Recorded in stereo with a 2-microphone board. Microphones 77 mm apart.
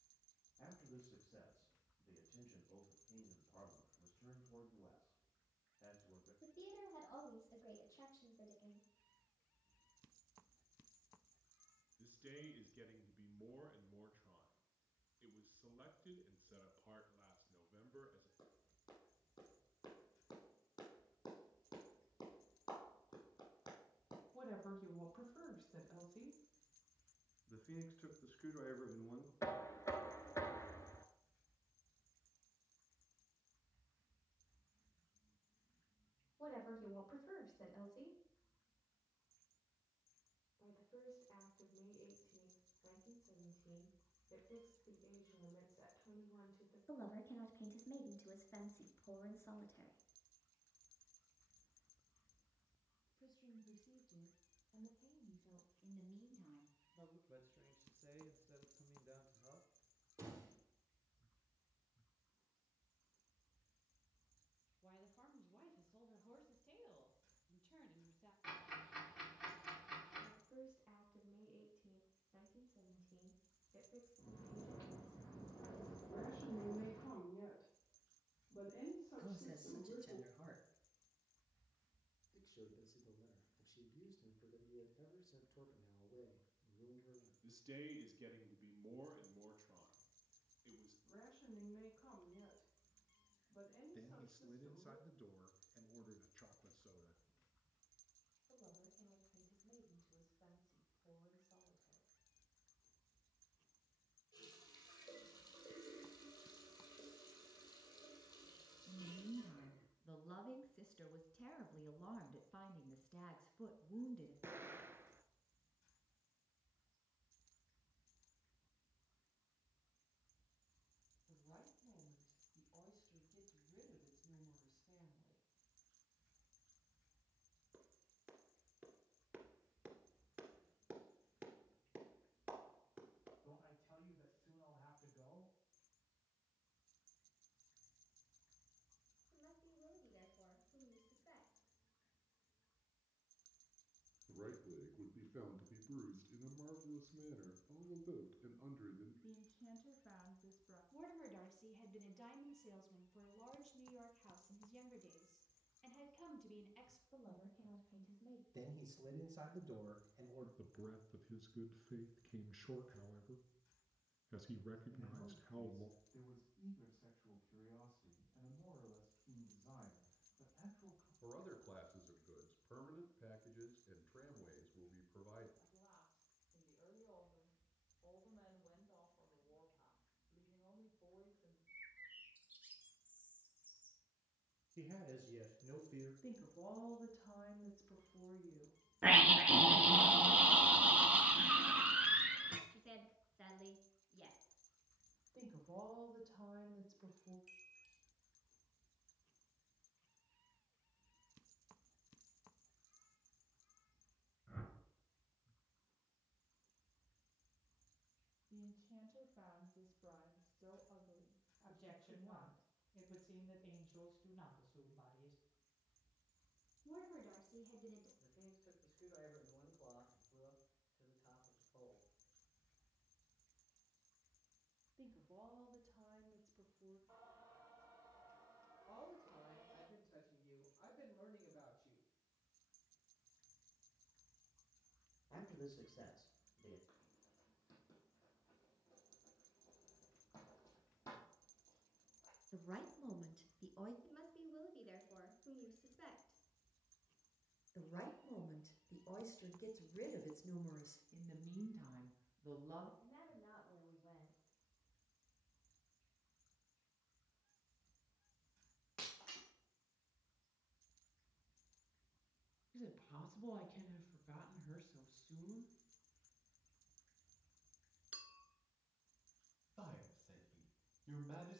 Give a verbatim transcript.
After this success, the attention both of king and parliament was turned toward the west, and to a ve- The theater had always a great attraction for Dickens. This day is getting to be more and more trying. It was selected and set apart last November as a Whatever you will prefer, said Elsie. The Phoenix took the screwdriver in one. Whatever you will prefer, said Elsie. By the first act of May eighteenth, nineteen seventeen, it fixed the age limits at twenty-one to thirty. The lover cannot paint his maiden to his fancy, poor and solitary. Tristram perceived it, and the pain he felt. In the meantime, the... But strange to say, instead of coming down to help, why, the farmer's wife has sold her horse's tail and turned in her sack. By the first act of May eighteenth, nineteen seventeen, it fixed the age limits. Rationing may come yet, but any such Alice has such a tender heart. Dick showed Betsy the letter, but she abused him for that he had ever sent Torpenhow away and ruined her life. This day is getting to be more and more trying. It was rationing may come yet, but any then such he slid inside the door and ordered a chocolate soda. The lover cannot paint his maiden to his fancy, poor and solitary. In the meantime, the loving sister was terribly alarmed at finding the stag's foot wounded. The right moment, the oyster gets rid of its numerous family. Don't I tell you that soon I'll have to go? It must be Willoughby, therefore, whom you suspect. The right leg would be found to be bruised in a marvellous manner, all about and under the... The enchanter found this brush. Mortimer Darcy had been a diamond salesman for a large New York house in his younger days, and had come to be an ex... The lover cannot paint his maiden. Then he slid inside the door and ordered... The breath of his good faith came short, however, as he recognized how long... There was eager sexual curiosity and a more or less keen desire. But actual... For other classes of goods, permanent packages and tramways will be provided. At last, in the early autumn, all the men went off on the warpath, leaving only boys and... He had as yet no fear. Think of all the time that's before you. She said, sadly, yes. Think of all the time that's before... The enchanter found this bride so ugly. Objection one. It would seem that angels do not assume bodies. Mortimer Darcy had been a... The Phoenix took the screwdriver in one claw and flew up to the top of the pole. Think of all the time that's before... All the time I've been touching you, I've been learning about you. After this success, they... The right moment, the oy... It must be Willoughby, therefore, whom you suspect. The right moment, the oyster gets rid of its numerous... In the meantime, the love... It mattered not where we went. Is it possible I can have forgotten her so soon? Sire, said he, your majesty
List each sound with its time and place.
0.6 s a man speaking: 30° left (ahead or behind), 4 m
6.4 s a woman speaking: 35° left (ahead or behind), 4 m
12.0 s a man speaking: 25° right (ahead or behind), 1.5 m
18.4 s a clap: 65° left (ahead or behind), 3.5 m
24.3 s a woman speaking: 10° left (ahead or behind), 4 m
27.5 s a man speaking: 20° left (ahead or behind), 1.3 m
29.4 s knocking: 40° left (ahead or behind), 0.9 m
36.4 s a woman speaking: 50° left (ahead or behind), 5 m
40.6 s a woman speaking: 50° left (ahead or behind), 3.5 m
46.9 s a woman speaking: 30° left (ahead or behind), 1.6 m
53.2 s a woman speaking: 65° left (ahead or behind), 3.5 m
55.8 s a woman speaking: 15° right (ahead or behind), 2 m
57.3 s a man speaking: 30° right (ahead or behind), 1.6 m
60.2 s a door slam: 45° right (ahead or behind), 2.5 m
64.8 s a woman speaking: 15° left (ahead or behind), 2.5 m
68.4 s ticking: 5° left (ahead or behind), 4 m
70.2 s a woman speaking: 5° right (ahead or behind), 3 m
74.2 s snoring: 40° left (ahead or behind), 6.5 m
76.0 s a woman speaking: 50° left (ahead or behind), 2.5 m
79.2 s a man speaking: 10° right (ahead or behind), 2 m
82.3 s a man speaking: 45° left (ahead or behind), 2 m
87.4 s a man speaking: 50° right (ahead or behind), 1.9 m
91.0 s a woman speaking: 55° left (ahead or behind), 6 m
93.9 s a man speaking: 10° left (ahead or behind), 1.1 m
98.5 s a woman speaking: 55° left (ahead or behind), 5.5 m
104.3 s a running tap: 60° left (ahead or behind), 2.5 m
108.9 s a woman speaking: 10° left (ahead or behind), 1.1 m
114.4 s an explosion: 30° right (ahead or behind), 0.6 m
121.3 s a woman speaking: 55° left (ahead or behind), 4 m
127.7 s a clap: 25° right (ahead or behind), 1.5 m
133.4 s a man speaking: 35° left (ahead or behind), 5.5 m
139.3 s a woman speaking: 40° left (ahead or behind), 2.0 m
144.3 s a man speaking: 30° right (ahead or behind), 1.7 m
149.2 s a woman speaking: 10° left (ahead or behind), 1.5 m
150.9 s a woman speaking: 5° left (ahead or behind), 2.5 m
157.1 s a woman speaking: 25° left (ahead or behind), 5.5 m
158.5 s a man speaking: 50° right (ahead or behind), 2 m
160.6 s a man speaking: centre (ahead or behind), 1.1 m
164.9 s a man speaking: 25° left (ahead or behind), 5.5 m
171.2 s a man speaking: 15° left (ahead or behind), 1.4 m
175.6 s a woman speaking: 45° left (ahead or behind), 5.5 m
181.7 s a bird: 25° right (ahead or behind), 0.9 m
184.8 s a man speaking: 35° right (ahead or behind), 2.0 m
186.2 s a woman speaking: 25° left (ahead or behind), 1.9 m
189.0 s a scream: 20° right (ahead or behind), 1.1 m
192.7 s a woman speaking: 15° right (ahead or behind), 1.6 m
195.3 s a woman speaking: 65° right (ahead or behind), 3 m
197.5 s a chime: centre (ahead or behind), 1.2 m
204.5 s a whoosh: 15° left (ahead or behind), 1.7 m
208.5 s a woman speaking: 40° right (ahead or behind), 3.5 m
211.6 s a man speaking: 10° left (ahead or behind), 3.5 m
216.8 s a woman speaking: 60° left (ahead or behind), 4 m
218.2 s a man speaking: 50° left (ahead or behind), 4.5 m
225.0 s a woman speaking: 45° right (ahead or behind), 2 m
227.1 s singing: 40° right (ahead or behind), 3 m
228.9 s a woman speaking: 60° left (ahead or behind), 6.5 m
235.3 s a man speaking: 55° left (ahead or behind), 3.5 m
236.9 s writing: 40° left (ahead or behind), 4.5 m
242.5 s a woman speaking: 10° right (ahead or behind), 1.2 m
244.0 s a woman speaking: 10° left (ahead or behind), 1.5 m
247.8 s a woman speaking: 40° left (ahead or behind), 1.5 m
251.1 s a woman speaking: 40° right (ahead or behind), 1.7 m
253.0 s a woman speaking: 50° left (ahead or behind), 5 m
259.0 s breaking glass: 15° left (ahead or behind), 3.5 m
262.7 s a woman speaking: 15° left (ahead or behind), 2 m
268.1 s a clink: 20° right (ahead or behind), 0.7 m
269.8 s a man speaking: 10° right (ahead or behind), 4 m